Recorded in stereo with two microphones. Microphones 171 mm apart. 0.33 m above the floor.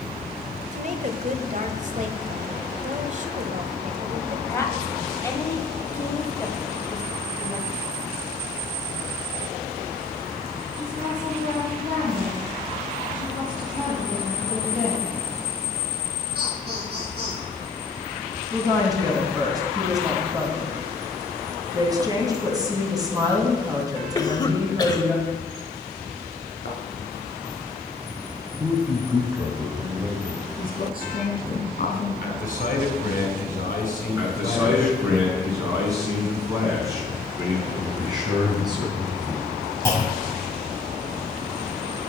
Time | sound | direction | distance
0.7 | a woman speaking | 45° right (ahead or behind) | 1.2 m
4.5 | a woman speaking | 15° left (ahead or behind) | 1.6 m
10.8 | a woman speaking | 50° right (ahead or behind) | 5.5 m
16.4 | laughter | 75° right (ahead or behind) | 4 m
18.5 | a woman speaking | 20° right (ahead or behind) | 2.5 m
24.1 | a cough | 25° left (ahead or behind) | 1.3 m
26.6 | a thud | 75° right (ahead or behind) | 2.5 m
28.6 | a man speaking | 20° right (ahead or behind) | 2 m
30.6 | a woman speaking | 55° left (ahead or behind) | 3 m
32.2 | a man speaking | 50° left (ahead or behind) | 3 m
34.2 | a man speaking | 20° right (ahead or behind) | 4.5 m
37.7 | a man speaking | 25° right (ahead or behind) | 3.5 m
39.9 | a clunk | 15° left (ahead or behind) | 2 m